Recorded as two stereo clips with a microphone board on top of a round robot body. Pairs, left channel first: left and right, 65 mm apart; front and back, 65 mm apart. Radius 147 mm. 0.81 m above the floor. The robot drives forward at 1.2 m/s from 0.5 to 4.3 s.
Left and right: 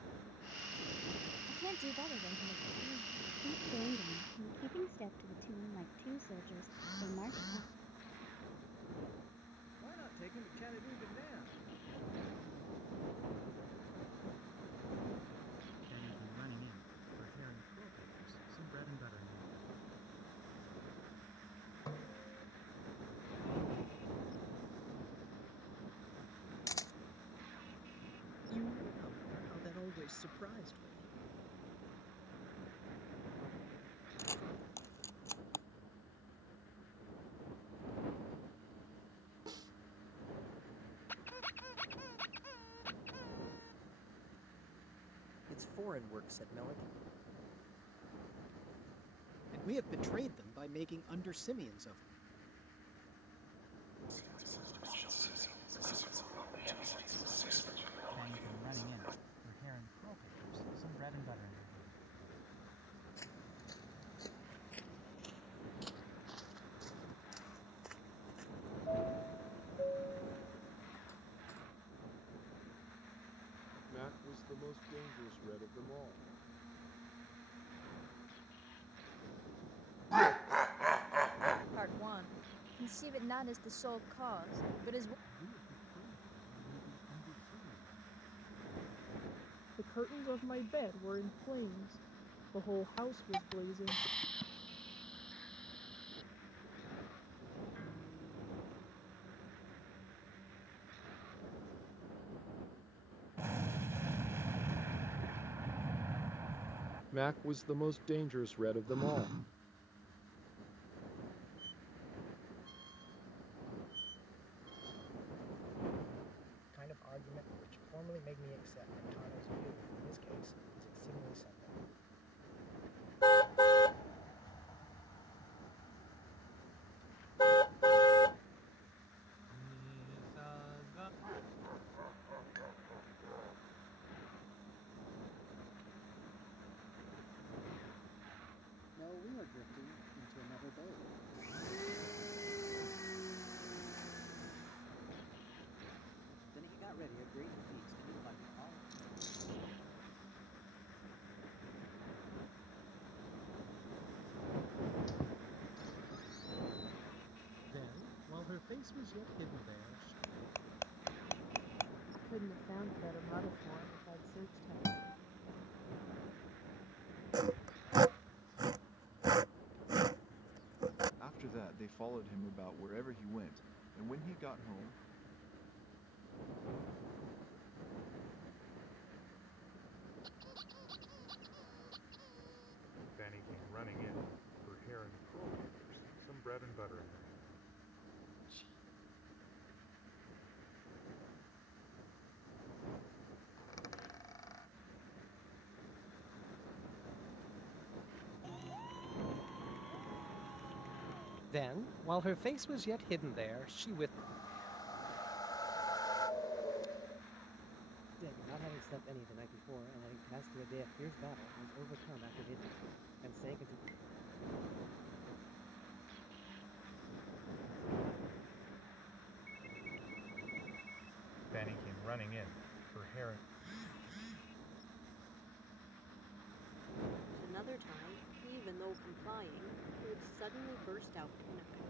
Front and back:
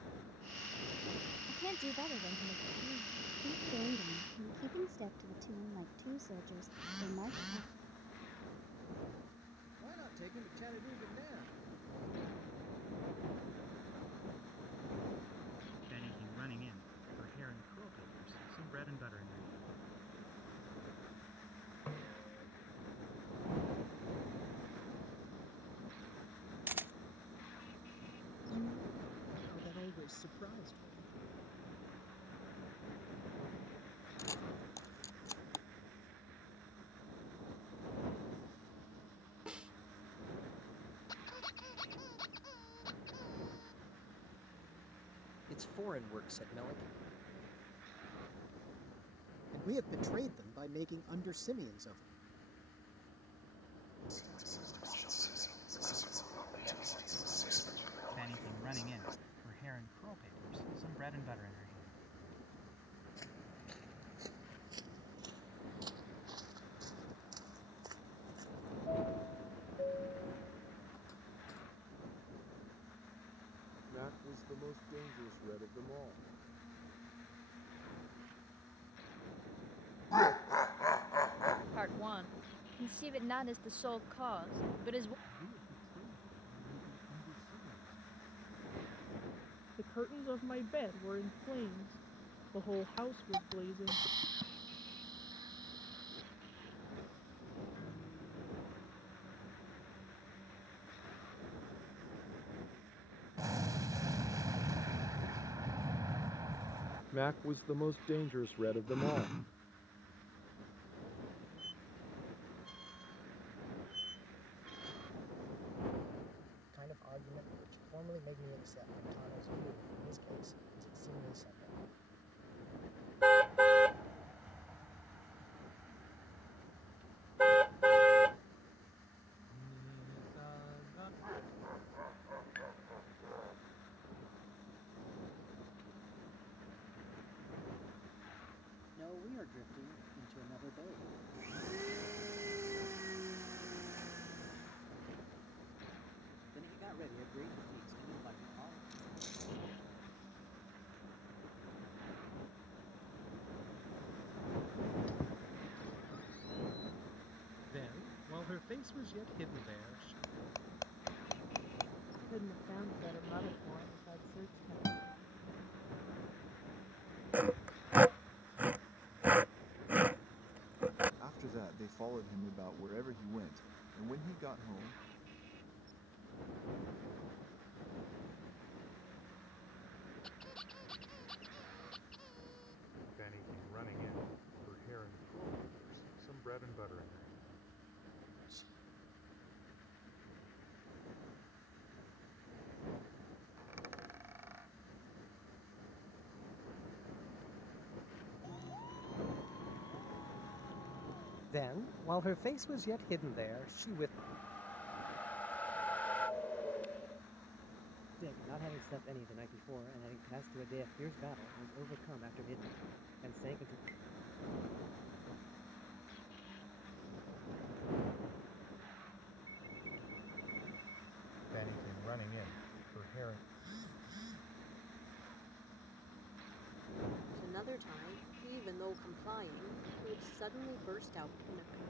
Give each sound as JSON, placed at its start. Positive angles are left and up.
{"t": 1.5, "sound": "a woman speaking", "azimuth_deg": -35}
{"t": 3.4, "sound": "a woman speaking", "azimuth_deg": 145}
{"t": 6.6, "sound": "a phone buzzing", "azimuth_deg": 100}
{"t": 9.8, "sound": "a man speaking", "azimuth_deg": 150}
{"t": 15.9, "sound": "a man speaking", "azimuth_deg": -110}
{"t": 21.9, "sound": "a snare drum", "azimuth_deg": 65}
{"t": 26.7, "sound": "a camera shutter", "azimuth_deg": 125}
{"t": 28.5, "sound": "a woman speaking", "azimuth_deg": 10}
{"t": 34.2, "sound": "a camera shutter", "azimuth_deg": 45}
{"t": 39.5, "sound": "a snare drum", "azimuth_deg": -105}
{"t": 41.1, "sound": "a squeak", "azimuth_deg": 30}
{"t": 45.5, "sound": "a man speaking", "azimuth_deg": -75}
{"t": 49.5, "sound": "a man speaking", "azimuth_deg": -175}
{"t": 54.1, "sound": "whispering", "azimuth_deg": -35}
{"t": 58.2, "sound": "a man speaking", "azimuth_deg": -105}
{"t": 63.2, "sound": "footsteps", "azimuth_deg": 50}
{"t": 68.9, "sound": "a chime", "azimuth_deg": 40}
{"t": 73.9, "sound": "a man speaking", "azimuth_deg": 165}
{"t": 80.1, "sound": "laughter", "azimuth_deg": 0}
{"t": 81.8, "sound": "a woman speaking", "azimuth_deg": -110}
{"t": 85.2, "sound": "a man speaking", "azimuth_deg": 160}
{"t": 89.8, "sound": "a woman speaking", "azimuth_deg": 65}
{"t": 93.0, "sound": "a hiss", "azimuth_deg": 170}
{"t": 97.8, "sound": "a piano", "azimuth_deg": 25}
{"t": 103.4, "sound": "an explosion", "azimuth_deg": -145}
{"t": 107.1, "sound": "a man speaking", "azimuth_deg": 20}
{"t": 108.9, "sound": "a drawer", "azimuth_deg": -95}
{"t": 111.6, "sound": "a squeak", "azimuth_deg": -100}
{"t": 116.7, "sound": "a man speaking", "azimuth_deg": 165}
{"t": 123.2, "sound": "a car horn", "azimuth_deg": 105}
{"t": 129.5, "sound": "singing", "azimuth_deg": 0}
{"t": 131.2, "sound": "laughter", "azimuth_deg": -130}
{"t": 132.6, "sound": "tapping", "azimuth_deg": -65}
{"t": 139.0, "sound": "a man speaking", "azimuth_deg": 100}
{"t": 141.3, "sound": "a blender", "azimuth_deg": 135}
{"t": 146.5, "sound": "a man speaking", "azimuth_deg": 135}
{"t": 148.9, "sound": "keys jangling", "azimuth_deg": 85}
{"t": 155.1, "sound": "a squeak", "azimuth_deg": 70}
{"t": 157.7, "sound": "a man speaking", "azimuth_deg": -105}
{"t": 160.2, "sound": "cutlery clinking", "azimuth_deg": 40}
{"t": 162.1, "sound": "a woman speaking", "azimuth_deg": 55}
{"t": 164.8, "sound": "a guitar", "azimuth_deg": 50}
{"t": 167.3, "sound": "sawing", "azimuth_deg": -115}
{"t": 171.2, "sound": "a man speaking", "azimuth_deg": 160}
{"t": 180.2, "sound": "a squeak", "azimuth_deg": -80}
{"t": 183.2, "sound": "a man speaking", "azimuth_deg": 40}
{"t": 188.5, "sound": "whispering", "azimuth_deg": 160}
{"t": 193.6, "sound": "a dropped coin", "azimuth_deg": 125}
{"t": 198.4, "sound": "a clap", "azimuth_deg": 0}
{"t": 201.5, "sound": "a man speaking", "azimuth_deg": -5}
{"t": 204.2, "sound": "a whoosh", "azimuth_deg": 70}
{"t": 208.2, "sound": "a man speaking", "azimuth_deg": -130}
{"t": 213.9, "sound": "tapping", "azimuth_deg": -130}
{"t": 219.5, "sound": "an alarm", "azimuth_deg": 170}
{"t": 221.5, "sound": "a man speaking", "azimuth_deg": 20}
{"t": 223.5, "sound": "a phone buzzing", "azimuth_deg": 180}
{"t": 227.3, "sound": "a woman speaking", "azimuth_deg": -145}